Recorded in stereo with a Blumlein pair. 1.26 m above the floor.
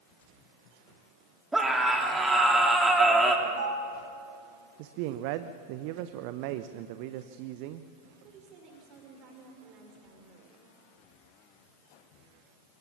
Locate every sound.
1.5 s a scream: 5° right, 3.5 m
3.5 s a ringtone: 65° right, 5 m
4.8 s a man speaking: 45° right, 0.8 m
8.2 s a woman speaking: 35° right, 5 m